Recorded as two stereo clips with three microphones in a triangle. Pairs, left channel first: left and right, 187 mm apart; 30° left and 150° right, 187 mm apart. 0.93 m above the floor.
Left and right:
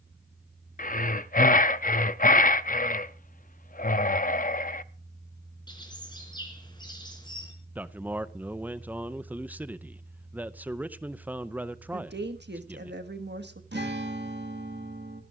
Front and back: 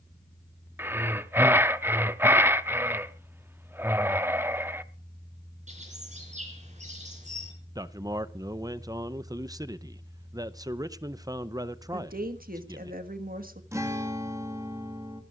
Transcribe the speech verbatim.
Doctor Martineau went on with a lucidity that Sir Richmond found rather trying. The daintiest of every morsel.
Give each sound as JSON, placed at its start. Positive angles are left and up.
{"t": 0.8, "sound": "breathing", "azimuth_deg": 135, "distance_m": 0.6}
{"t": 5.7, "sound": "a bird", "azimuth_deg": 160, "distance_m": 3.5}
{"t": 7.8, "sound": "a man speaking", "azimuth_deg": -155, "distance_m": 0.6}
{"t": 11.9, "sound": "a woman speaking", "azimuth_deg": -110, "distance_m": 1.4}
{"t": 13.7, "sound": "a guitar", "azimuth_deg": -75, "distance_m": 1.6}